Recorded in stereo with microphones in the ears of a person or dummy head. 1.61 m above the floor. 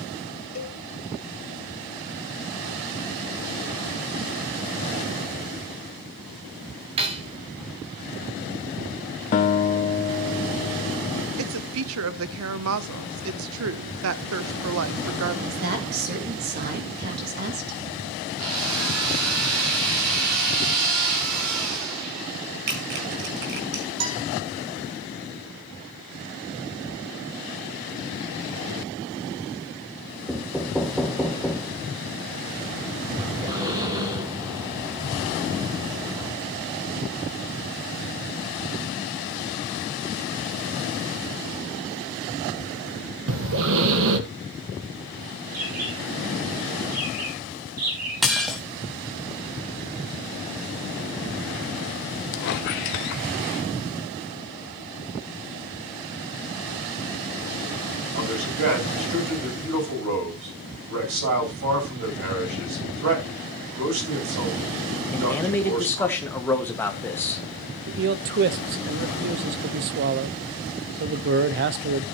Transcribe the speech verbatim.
Of the Karamazovs, it's true, that thirst for life, regardless. Is that a certain sign? The Countess asked. Stripped of their beautiful robes, were exiled far from their parishes, threatened, grossly insulted. An animated discussion arose about this. The eel twists and refuses to be swallowed, so the bird has to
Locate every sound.
0.6 s a cowbell: 40° left (ahead or behind), 1.0 m
7.0 s cutlery clinking: 25° right (ahead or behind), 1.0 m
9.3 s a guitar: 30° left (ahead or behind), 0.6 m
11.4 s a woman speaking: 75° right (ahead or behind), 0.8 m
15.4 s a woman speaking: 45° right (ahead or behind), 2.5 m
18.4 s a drill: 85° right, 4.5 m
22.7 s typing on a keyboard: 55° right (ahead or behind), 4 m
24.0 s a guitar: 80° right, 7 m
30.3 s knocking: centre (ahead or behind), 1.1 m
33.2 s breathing: 15° right (ahead or behind), 2 m
43.3 s breathing: 65° right (ahead or behind), 1.5 m
45.5 s a bird: 45° right (ahead or behind), 4 m
48.2 s dishes clattering: centre (ahead or behind), 0.7 m
52.3 s a squeak: 55° left (ahead or behind), 0.9 m
58.1 s a man speaking: 65° right (ahead or behind), 9 m
65.1 s a man speaking: 10° left (ahead or behind), 1.7 m
67.9 s a man speaking: 35° right (ahead or behind), 0.5 m